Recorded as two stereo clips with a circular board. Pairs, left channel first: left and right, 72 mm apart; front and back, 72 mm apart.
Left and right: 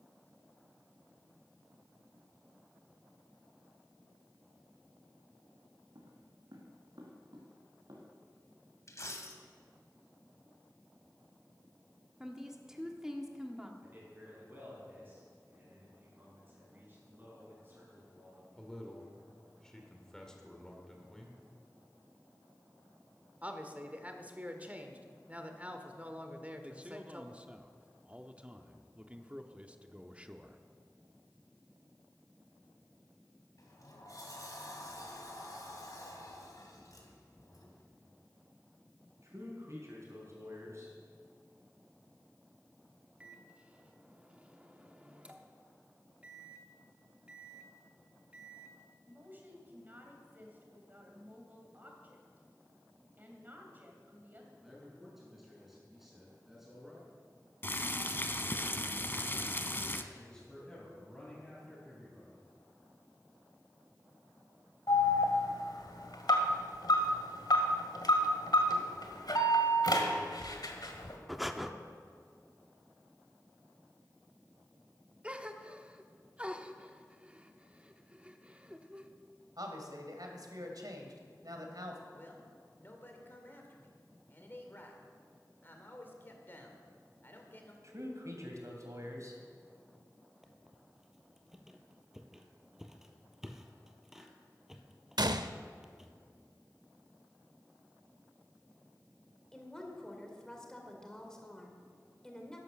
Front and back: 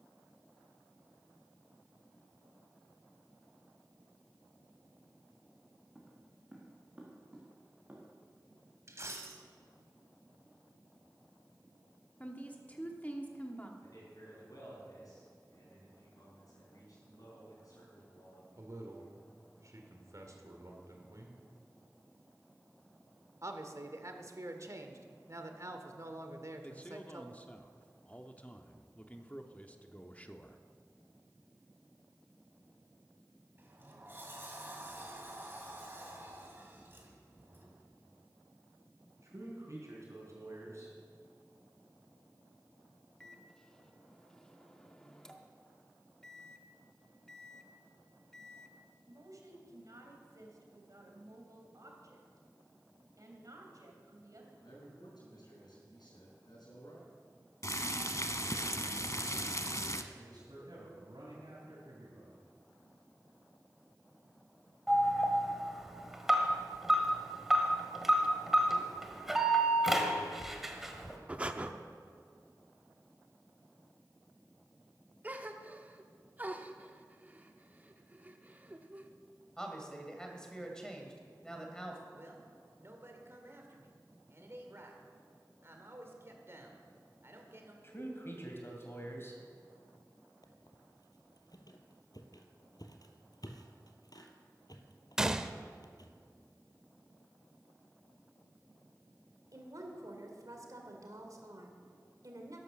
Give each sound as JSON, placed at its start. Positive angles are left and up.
{"t": 6.0, "sound": "footsteps", "azimuth_deg": -95, "distance_m": 2.5}
{"t": 8.9, "sound": "a dropped coin", "azimuth_deg": 135, "distance_m": 1.3}
{"t": 12.2, "sound": "a woman speaking", "azimuth_deg": -20, "distance_m": 1.3}
{"t": 13.8, "sound": "a man speaking", "azimuth_deg": -30, "distance_m": 5.5}
{"t": 18.6, "sound": "a man speaking", "azimuth_deg": 170, "distance_m": 2.0}
{"t": 23.4, "sound": "a man speaking", "azimuth_deg": -155, "distance_m": 1.2}
{"t": 26.6, "sound": "a man speaking", "azimuth_deg": -45, "distance_m": 0.7}
{"t": 33.6, "sound": "a sliding door", "azimuth_deg": 125, "distance_m": 2.5}
{"t": 39.2, "sound": "a man speaking", "azimuth_deg": -135, "distance_m": 5.0}
{"t": 43.2, "sound": "a microwave", "azimuth_deg": -65, "distance_m": 0.9}
{"t": 49.1, "sound": "a woman speaking", "azimuth_deg": -150, "distance_m": 2.5}
{"t": 54.6, "sound": "a man speaking", "azimuth_deg": -5, "distance_m": 5.0}
{"t": 57.6, "sound": "boiling", "azimuth_deg": 35, "distance_m": 0.8}
{"t": 60.1, "sound": "a man speaking", "azimuth_deg": 165, "distance_m": 3.0}
{"t": 64.9, "sound": "an alarm", "azimuth_deg": 95, "distance_m": 1.4}
{"t": 71.3, "sound": "breathing", "azimuth_deg": -170, "distance_m": 0.6}
{"t": 75.2, "sound": "a gasp", "azimuth_deg": -145, "distance_m": 0.8}
{"t": 79.6, "sound": "a man speaking", "azimuth_deg": -80, "distance_m": 2.0}
{"t": 82.1, "sound": "a man speaking", "azimuth_deg": 140, "distance_m": 2.0}
{"t": 87.8, "sound": "a man speaking", "azimuth_deg": -50, "distance_m": 2.5}
{"t": 90.4, "sound": "a squeak", "azimuth_deg": -5, "distance_m": 1.1}
{"t": 95.2, "sound": "a gunshot", "azimuth_deg": -100, "distance_m": 0.6}
{"t": 99.5, "sound": "a woman speaking", "azimuth_deg": 170, "distance_m": 2.0}